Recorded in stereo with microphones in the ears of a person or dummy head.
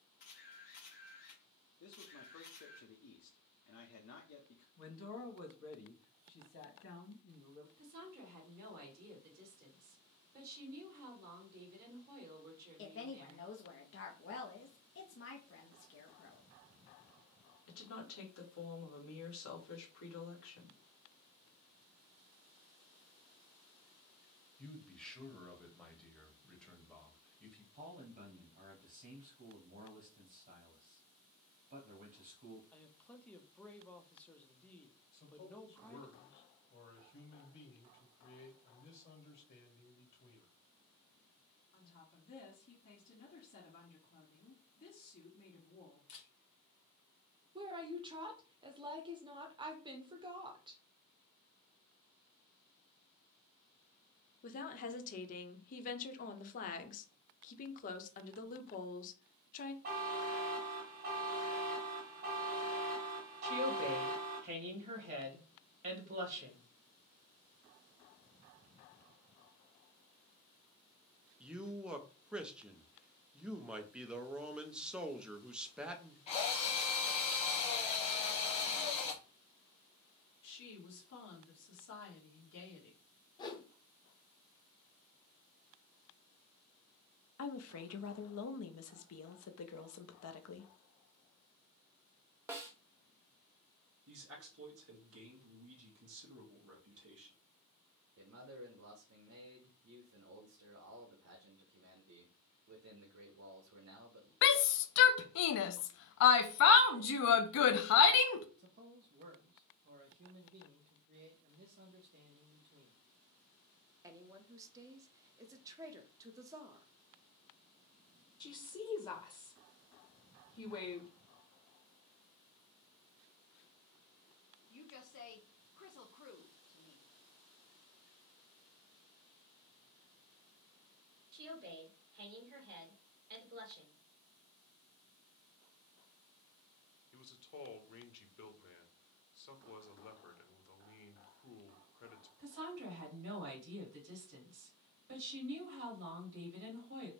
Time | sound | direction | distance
0.2 | a camera shutter | 35° left (ahead or behind) | 0.9 m
1.8 | a man speaking | 70° left (ahead or behind) | 0.8 m
4.8 | a man speaking | 75° left (ahead or behind) | 1.7 m
7.8 | a woman speaking | 50° right (ahead or behind) | 2 m
12.8 | a woman speaking | 60° left (ahead or behind) | 0.6 m
17.7 | a woman speaking | 80° left | 1.5 m
24.6 | a man speaking | centre (ahead or behind) | 1.0 m
27.7 | a man speaking | 45° right (ahead or behind) | 0.8 m
32.7 | a man speaking | 5° left (ahead or behind) | 0.6 m
35.1 | a man speaking | 55° left (ahead or behind) | 2 m
41.7 | a woman speaking | 40° left (ahead or behind) | 1.9 m
46.1 | a camera shutter | 30° left (ahead or behind) | 1.0 m
47.5 | a woman speaking | 25° right (ahead or behind) | 0.6 m
54.4 | a woman speaking | 45° left (ahead or behind) | 0.8 m
59.8 | a buzzer | 45° right (ahead or behind) | 0.7 m
63.4 | a woman speaking | 40° right (ahead or behind) | 1.9 m
71.4 | a man speaking | 5° right (ahead or behind) | 0.5 m
76.3 | a drill | 35° left (ahead or behind) | 1.3 m
80.4 | a woman speaking | 70° left (ahead or behind) | 1.5 m
83.4 | a whoosh | 25° left (ahead or behind) | 0.7 m
87.4 | a woman speaking | 90° left | 0.7 m
92.5 | a snare drum | 15° right (ahead or behind) | 0.7 m
94.1 | a man speaking | 85° right | 2 m
98.2 | a man speaking | 85° right | 0.9 m
104.4 | a shout | 70° left (ahead or behind) | 0.5 m
108.6 | a man speaking | 50° right (ahead or behind) | 0.8 m
114.0 | a woman speaking | 20° right (ahead or behind) | 0.8 m
118.4 | a woman speaking | 25° left (ahead or behind) | 0.8 m
124.7 | a woman speaking | 65° left (ahead or behind) | 0.9 m
131.3 | a woman speaking | 55° right (ahead or behind) | 2.5 m
137.1 | a man speaking | 65° left (ahead or behind) | 1.0 m
142.4 | a woman speaking | 65° right (ahead or behind) | 2.5 m